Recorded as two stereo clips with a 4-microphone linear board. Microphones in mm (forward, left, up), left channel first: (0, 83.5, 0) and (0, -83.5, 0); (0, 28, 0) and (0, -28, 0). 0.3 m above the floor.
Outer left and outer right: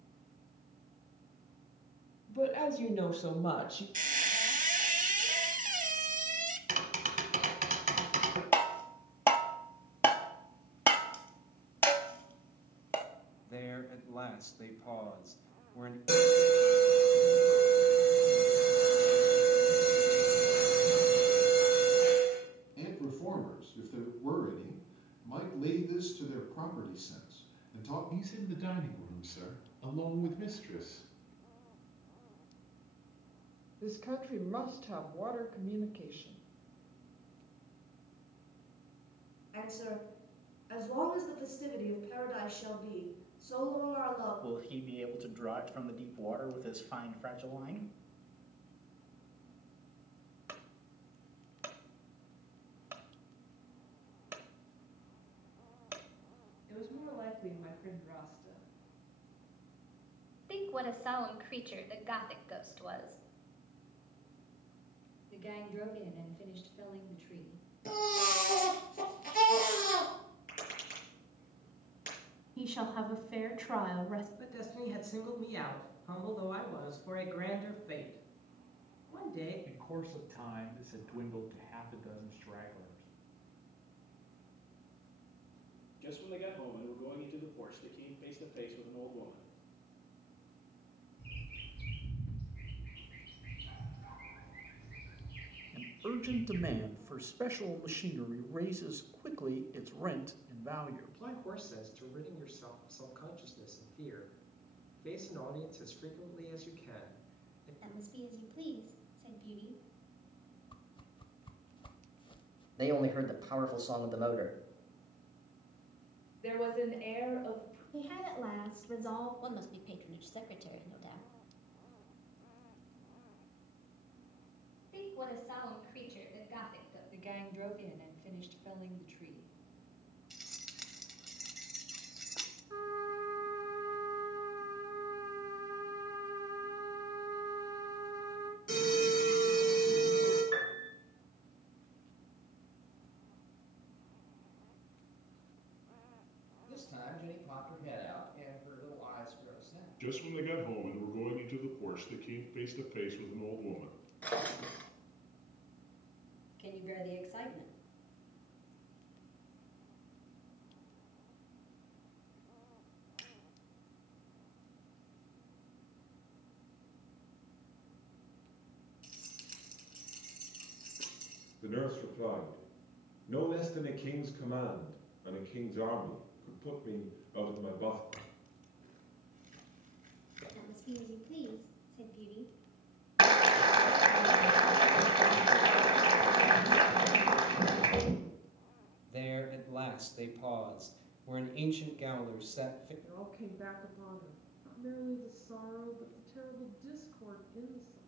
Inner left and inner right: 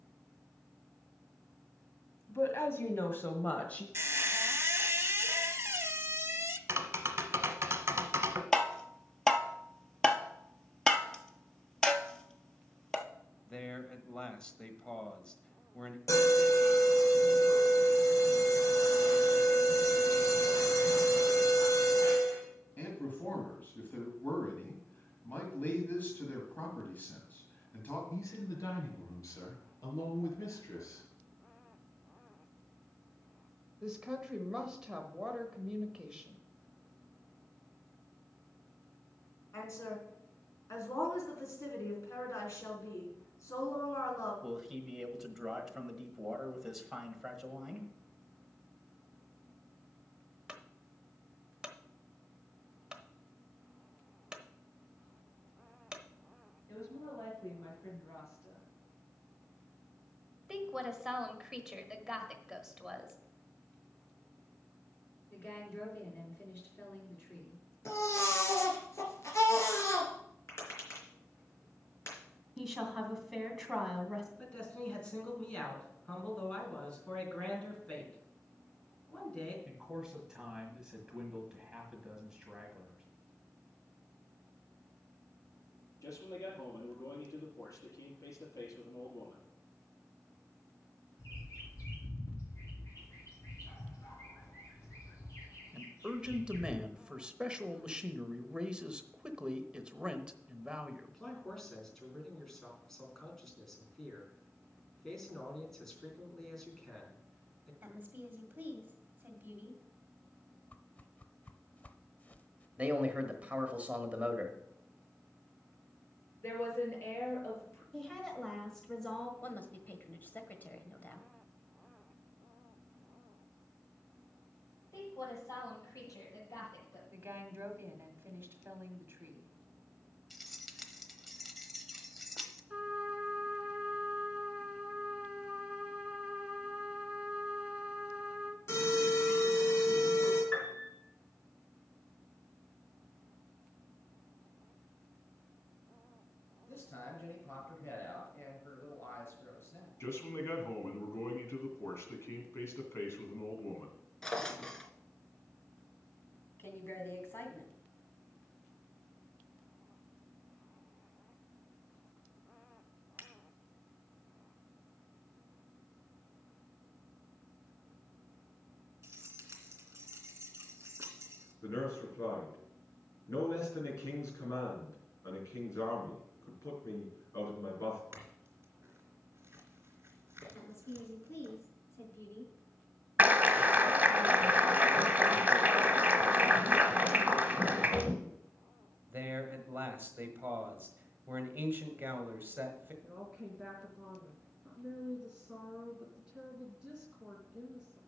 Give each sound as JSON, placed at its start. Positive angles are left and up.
{"t": 2.3, "sound": "a woman speaking", "side_deg": 55, "distance_m": 1.6}
{"t": 3.9, "sound": "a squeak", "side_deg": -55, "distance_m": 0.6}
{"t": 6.7, "sound": "tapping", "side_deg": -55, "distance_m": 1.1}
{"t": 8.5, "sound": "tapping", "side_deg": 15, "distance_m": 1.1}
{"t": 13.5, "sound": "a man speaking", "side_deg": 15, "distance_m": 1.1}
{"t": 16.1, "sound": "an alarm", "side_deg": 75, "distance_m": 5.0}
{"t": 22.8, "sound": "a man speaking", "side_deg": 35, "distance_m": 2.5}
{"t": 28.1, "sound": "a man speaking", "side_deg": 80, "distance_m": 4.5}
{"t": 33.8, "sound": "a woman speaking", "side_deg": -15, "distance_m": 1.1}
{"t": 39.5, "sound": "a woman speaking", "side_deg": 70, "distance_m": 4.0}
{"t": 44.4, "sound": "a man speaking", "side_deg": -5, "distance_m": 1.5}
{"t": 50.5, "sound": "a clunk", "side_deg": -15, "distance_m": 1.0}
{"t": 56.7, "sound": "a woman speaking", "side_deg": 75, "distance_m": 5.0}
{"t": 60.5, "sound": "a woman speaking", "side_deg": -10, "distance_m": 1.5}
{"t": 65.3, "sound": "a woman speaking", "side_deg": 45, "distance_m": 5.0}
{"t": 67.8, "sound": "a baby crying", "side_deg": 60, "distance_m": 2.5}
{"t": 70.5, "sound": "tapping", "side_deg": 60, "distance_m": 4.0}
{"t": 72.6, "sound": "a woman speaking", "side_deg": -5, "distance_m": 2.5}
{"t": 74.4, "sound": "a man speaking", "side_deg": 20, "distance_m": 4.0}
{"t": 79.7, "sound": "a man speaking", "side_deg": -10, "distance_m": 1.5}
{"t": 86.0, "sound": "a man speaking", "side_deg": 75, "distance_m": 6.0}
{"t": 91.2, "sound": "a bird", "side_deg": 85, "distance_m": 5.5}
{"t": 95.7, "sound": "a man speaking", "side_deg": -15, "distance_m": 0.9}
{"t": 101.1, "sound": "a man speaking", "side_deg": 5, "distance_m": 3.5}
{"t": 107.8, "sound": "a woman speaking", "side_deg": -35, "distance_m": 2.0}
{"t": 110.7, "sound": "a whoosh", "side_deg": 30, "distance_m": 0.5}
{"t": 112.8, "sound": "a man speaking", "side_deg": -25, "distance_m": 1.3}
{"t": 116.4, "sound": "a woman speaking", "side_deg": 55, "distance_m": 5.0}
{"t": 117.9, "sound": "a woman speaking", "side_deg": 10, "distance_m": 1.5}
{"t": 119.4, "sound": "a woman speaking", "side_deg": 35, "distance_m": 1.4}
{"t": 124.9, "sound": "a woman speaking", "side_deg": 70, "distance_m": 6.0}
{"t": 127.1, "sound": "a woman speaking", "side_deg": -45, "distance_m": 1.6}
{"t": 130.3, "sound": "keys jangling", "side_deg": 0, "distance_m": 1.0}
{"t": 132.7, "sound": "a trumpet", "side_deg": -20, "distance_m": 1.2}
{"t": 138.7, "sound": "an alarm", "side_deg": 55, "distance_m": 4.0}
{"t": 140.5, "sound": "a piano", "side_deg": 30, "distance_m": 3.0}
{"t": 146.7, "sound": "a man speaking", "side_deg": 45, "distance_m": 5.0}
{"t": 150.0, "sound": "a man speaking", "side_deg": 55, "distance_m": 2.5}
{"t": 154.2, "sound": "a drawer", "side_deg": 10, "distance_m": 1.3}
{"t": 156.6, "sound": "a woman speaking", "side_deg": 45, "distance_m": 2.0}
{"t": 163.2, "sound": "a finger snap", "side_deg": -35, "distance_m": 1.6}
{"t": 169.0, "sound": "keys jangling", "side_deg": -60, "distance_m": 2.5}
{"t": 171.6, "sound": "a man speaking", "side_deg": 70, "distance_m": 4.5}
{"t": 178.1, "sound": "a clink", "side_deg": -50, "distance_m": 3.0}
{"t": 180.5, "sound": "a woman speaking", "side_deg": 55, "distance_m": 4.0}
{"t": 183.2, "sound": "a clap", "side_deg": -30, "distance_m": 1.2}
{"t": 189.1, "sound": "a man speaking", "side_deg": -40, "distance_m": 1.4}
{"t": 193.0, "sound": "a woman speaking", "side_deg": -10, "distance_m": 3.0}